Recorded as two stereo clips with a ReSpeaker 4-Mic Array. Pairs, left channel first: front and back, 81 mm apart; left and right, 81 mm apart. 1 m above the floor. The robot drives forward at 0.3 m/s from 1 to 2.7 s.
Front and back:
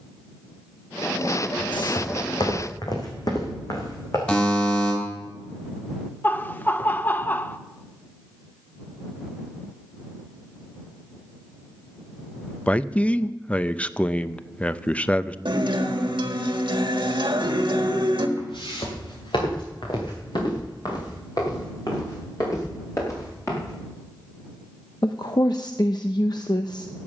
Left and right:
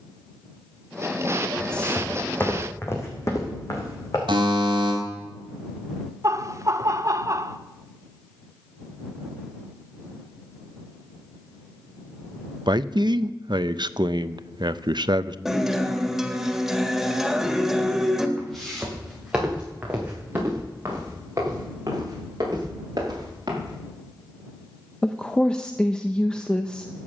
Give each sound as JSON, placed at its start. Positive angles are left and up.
{"t": 1.6, "sound": "footsteps", "azimuth_deg": 10, "distance_m": 3.5}
{"t": 4.3, "sound": "a buzzer", "azimuth_deg": -70, "distance_m": 5.0}
{"t": 6.2, "sound": "laughter", "azimuth_deg": -60, "distance_m": 0.7}
{"t": 12.7, "sound": "a man speaking", "azimuth_deg": -75, "distance_m": 0.5}
{"t": 15.4, "sound": "a guitar", "azimuth_deg": -175, "distance_m": 1.6}
{"t": 18.4, "sound": "footsteps", "azimuth_deg": 5, "distance_m": 5.0}
{"t": 25.0, "sound": "a woman speaking", "azimuth_deg": 15, "distance_m": 0.7}